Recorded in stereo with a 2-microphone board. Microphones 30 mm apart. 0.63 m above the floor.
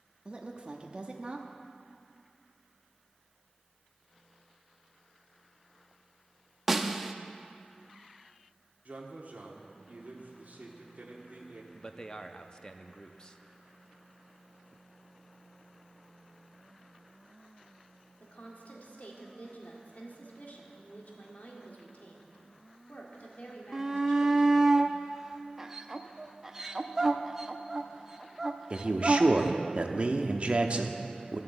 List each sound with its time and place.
0.2 s a woman speaking: 35° right (ahead or behind), 0.8 m
6.7 s a snare drum: 15° right (ahead or behind), 0.7 m
8.8 s a man speaking: 55° right (ahead or behind), 1.4 m
11.7 s a man speaking: 25° left (ahead or behind), 0.6 m
18.2 s a woman speaking: 55° left (ahead or behind), 1.7 m
23.7 s a shout: 20° right (ahead or behind), 0.5 m
28.7 s a man speaking: 40° right (ahead or behind), 1.0 m